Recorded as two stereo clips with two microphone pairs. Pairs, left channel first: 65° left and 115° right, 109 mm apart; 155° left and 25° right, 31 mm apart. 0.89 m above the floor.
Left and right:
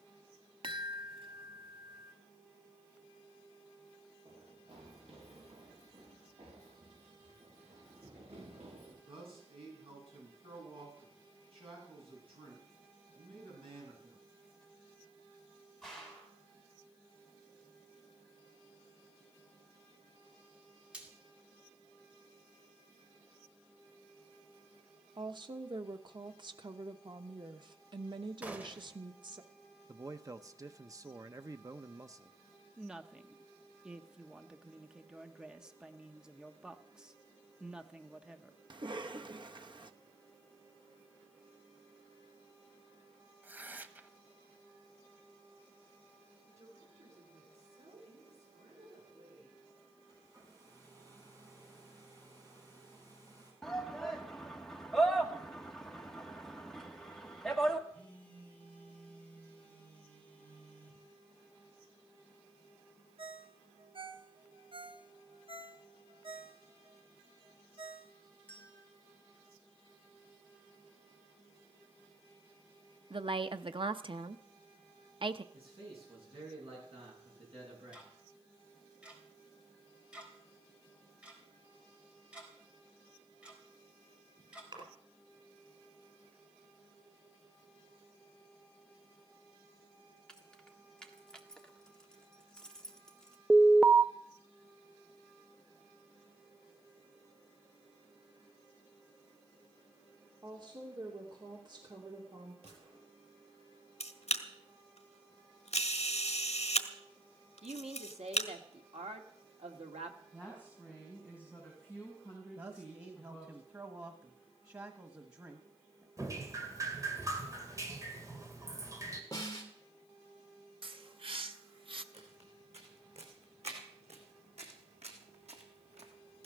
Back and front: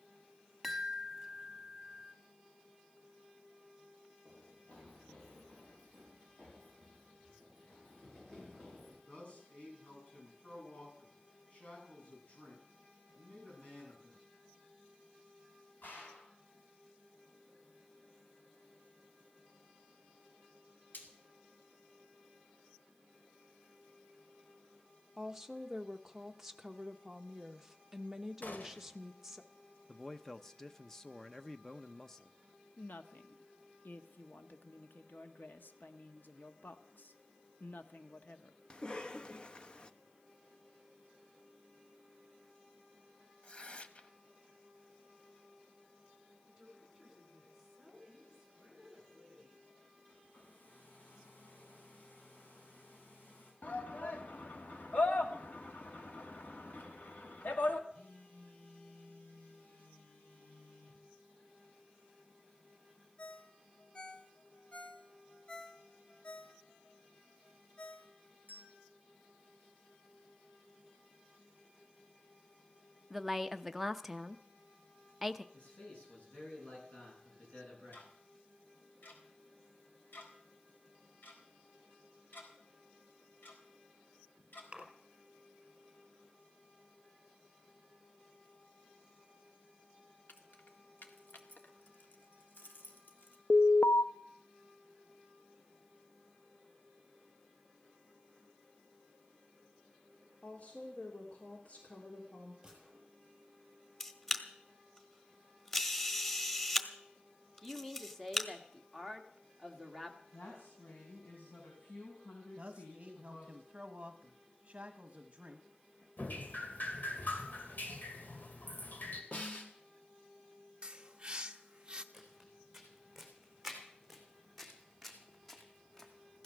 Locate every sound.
0.6 s a chime: 105° right, 1.1 m
4.2 s running footsteps: 150° right, 8.5 m; by 9.0 s 125° right, 11.5 m
9.1 s a man speaking: 150° right, 9 m
15.8 s a gunshot: 155° left, 6 m
20.9 s frying: 165° left, 2.5 m
25.2 s a woman speaking: 95° right, 1.1 m
28.4 s a gunshot: 170° left, 1.6 m
29.9 s a man speaking: 130° right, 0.8 m
32.8 s a woman speaking: 160° left, 1.2 m
38.7 s a cough: 145° right, 1.1 m
43.4 s tearing paper: straight behind, 0.9 m
46.5 s a woman speaking: 115° right, 8.5 m
50.1 s a hair dryer: 175° right, 6 m
53.6 s a shout: 150° left, 2 m
57.9 s a phone buzzing: 140° left, 2.5 m
63.2 s a ringtone: 150° right, 1.0 m
68.5 s a bell: 145° left, 2.5 m
73.1 s a woman speaking: 105° right, 0.8 m
75.5 s a man speaking: 150° right, 9.5 m
77.9 s ticking: 165° left, 4 m
84.7 s a splash: 75° right, 2.5 m
90.3 s keys jangling: 150° left, 1.7 m
93.5 s an alarm: 160° left, 0.5 m
100.4 s a woman speaking: 160° right, 3 m
102.6 s a gunshot: 100° right, 7.5 m
104.0 s a camera shutter: 80° left, 1.4 m
107.6 s a man speaking: 120° right, 1.8 m
110.3 s a woman speaking: 165° left, 5.5 m
112.6 s a man speaking: 60° right, 1.3 m
116.2 s dripping: 175° right, 2.5 m
119.3 s a snare drum: 120° left, 2.5 m
120.8 s a bird: 80° right, 0.8 m
122.1 s footsteps: 105° right, 4.5 m; by 126.5 s 125° right, 2.5 m